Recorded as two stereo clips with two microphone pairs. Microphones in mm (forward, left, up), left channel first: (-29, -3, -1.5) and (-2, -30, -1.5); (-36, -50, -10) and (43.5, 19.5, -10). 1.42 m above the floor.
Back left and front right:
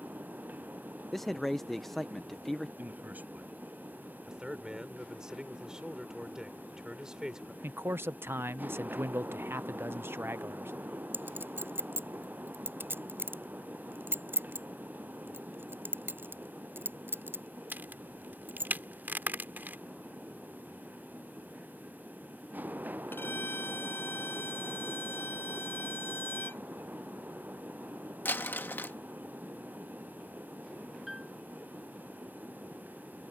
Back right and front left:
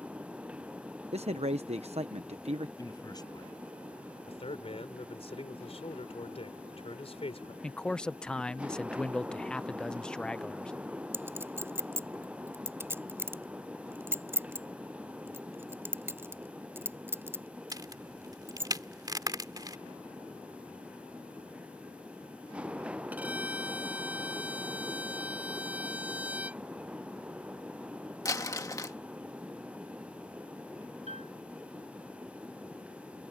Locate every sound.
1.1 s a man speaking: 55° left
2.8 s a man speaking: 85° right
4.3 s a man speaking: 115° right
7.6 s a man speaking: 55° right
11.1 s a clink: 25° right
17.7 s a crack: 10° right
23.1 s a violin: 120° left
28.2 s crumpling: 165° left
31.1 s a piano: 40° left